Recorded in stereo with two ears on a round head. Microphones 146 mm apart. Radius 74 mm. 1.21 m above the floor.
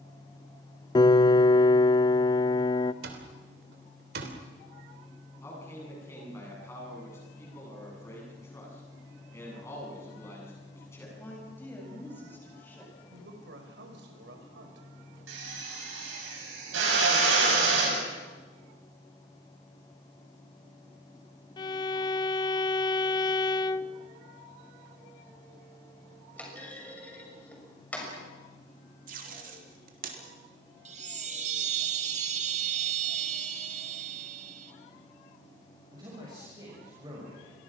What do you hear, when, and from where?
0.9 s a piano: 25° left (ahead or behind), 0.5 m
3.0 s an alarm clock: 60° right (ahead or behind), 3 m
5.4 s a man speaking: 15° left (ahead or behind), 9.5 m
11.2 s a woman speaking: 10° left (ahead or behind), 8 m
13.1 s a man speaking: 75° right (ahead or behind), 5 m
15.3 s a drill: 80° right, 8.5 m
21.6 s a violin: 25° left (ahead or behind), 0.6 m
26.4 s a clunk: 10° left (ahead or behind), 6.5 m
29.1 s tape being pulled: 50° right (ahead or behind), 3 m
30.9 s a chime: 45° right (ahead or behind), 2 m
35.9 s a man speaking: 25° right (ahead or behind), 6.5 m